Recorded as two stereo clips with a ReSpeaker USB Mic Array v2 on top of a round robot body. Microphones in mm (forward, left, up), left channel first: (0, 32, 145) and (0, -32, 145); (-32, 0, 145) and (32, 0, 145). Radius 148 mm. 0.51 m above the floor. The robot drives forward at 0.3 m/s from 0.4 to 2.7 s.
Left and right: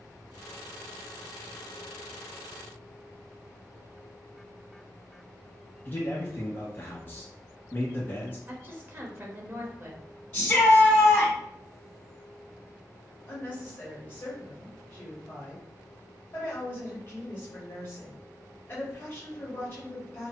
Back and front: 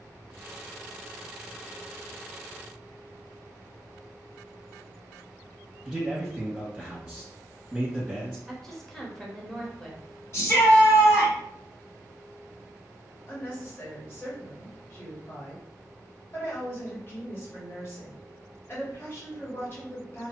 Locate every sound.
5.8 s a man speaking: 90° left, 1.3 m
8.5 s a woman speaking: 100° right, 1.0 m
10.3 s a shout: 150° left, 1.8 m
13.3 s a woman speaking: 140° left, 1.4 m